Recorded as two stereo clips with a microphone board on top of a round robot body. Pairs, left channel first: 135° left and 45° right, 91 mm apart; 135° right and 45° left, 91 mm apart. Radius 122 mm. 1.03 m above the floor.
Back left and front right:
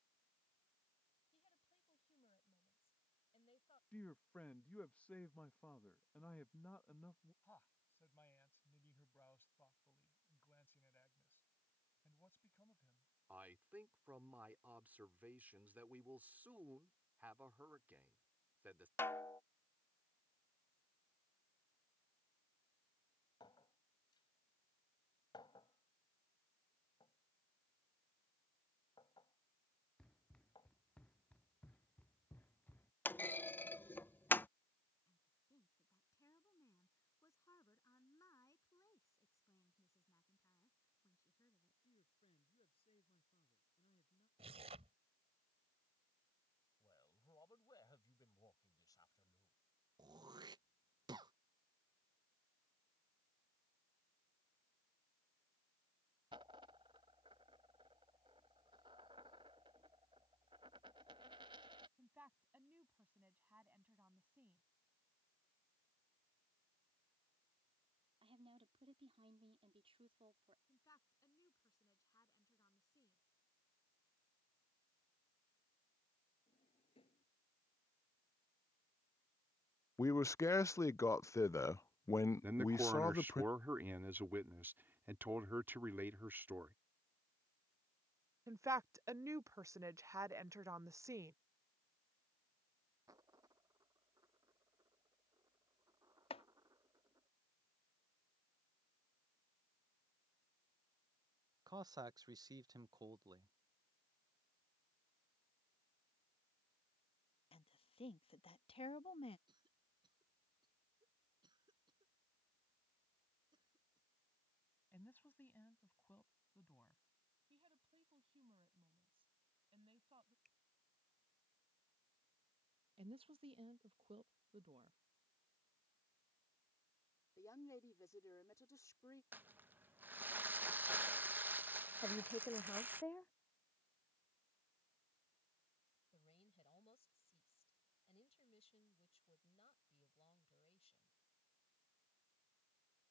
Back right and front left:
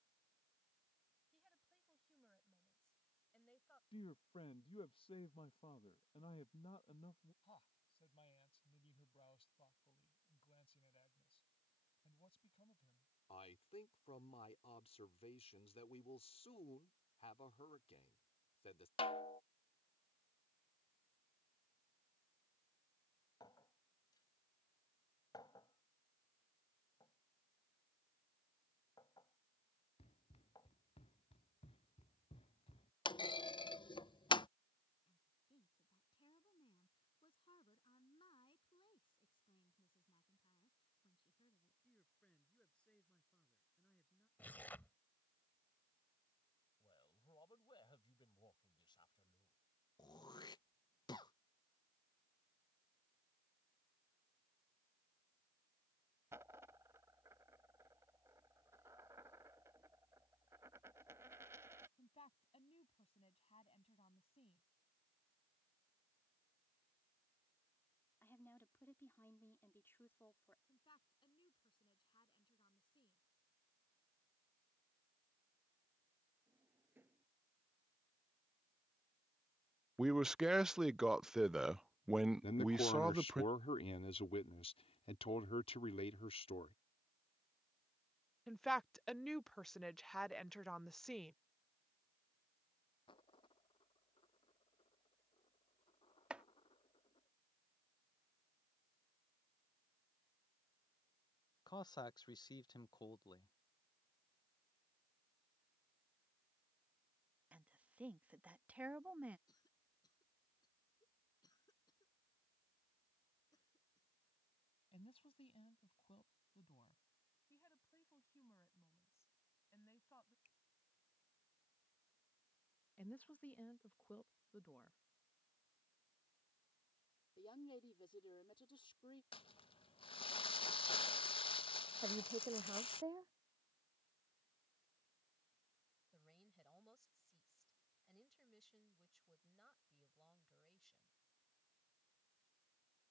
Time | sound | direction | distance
1.3 | a woman speaking | 135° left | ?
3.9 | a man speaking | 150° right | ?
7.4 | a man speaking | 155° right | ?
13.3 | a man speaking | 120° right | ?
19.0 | a snare drum | 160° right | ?
23.4 | a clink | 175° left | ?
30.0 | running footsteps | 145° right | ?
33.0 | a clunk | 160° right | ?
35.1 | a woman speaking | 170° right | ?
41.8 | a man speaking | 145° left | ?
44.4 | tearing paper | 60° right | ?
46.8 | a man speaking | 175° right | ?
50.0 | throat clearing | 90° right | ?
56.3 | a dropped coin | 15° right | ?
62.0 | a woman speaking | 120° right | ?
68.2 | a woman speaking | 65° right | ?
70.7 | a woman speaking | 175° right | ?
76.5 | a drawer | 115° left | ?
80.0 | a man speaking | 125° left | ?
82.4 | a man speaking | 115° right | ?
88.5 | a woman speaking | 50° right | ?
93.1 | a dropped coin | 100° right | ?
96.3 | chopping | 125° left | ?
101.7 | a man speaking | 90° right | ?
107.5 | a woman speaking | 120° left | ?
109.5 | a cough | 85° right | ?
114.9 | a woman speaking | 155° right | ?
117.5 | a woman speaking | 70° right | ?
120.5 | a finger snap | 140° right | ?
123.0 | a woman speaking | 60° right | ?
127.4 | a woman speaking | 170° right | ?
129.3 | crumpling | 115° right | ?
132.0 | a woman speaking | 70° left | ?
136.1 | a woman speaking | 140° left | ?